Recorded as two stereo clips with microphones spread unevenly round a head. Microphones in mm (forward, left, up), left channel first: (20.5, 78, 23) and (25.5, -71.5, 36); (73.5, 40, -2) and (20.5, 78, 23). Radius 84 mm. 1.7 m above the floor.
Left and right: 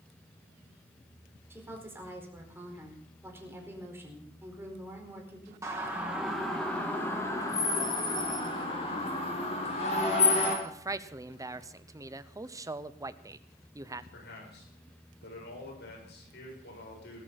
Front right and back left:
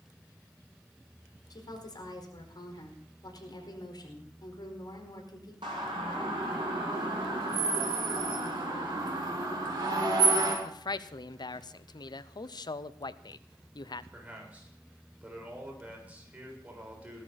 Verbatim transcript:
She felt his eyes were upon her, watching every motion, and grew more and more completely. Frightfully embarrassing to meet a whole shoal of whitebait, you had. Perhaps, but at all events, here's what I'll do to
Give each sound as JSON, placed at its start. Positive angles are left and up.
{"t": 1.5, "sound": "a woman speaking", "azimuth_deg": -15, "distance_m": 4.5}
{"t": 5.6, "sound": "a siren", "azimuth_deg": -160, "distance_m": 2.5}
{"t": 10.6, "sound": "a man speaking", "azimuth_deg": -20, "distance_m": 0.8}
{"t": 14.1, "sound": "a man speaking", "azimuth_deg": 80, "distance_m": 7.0}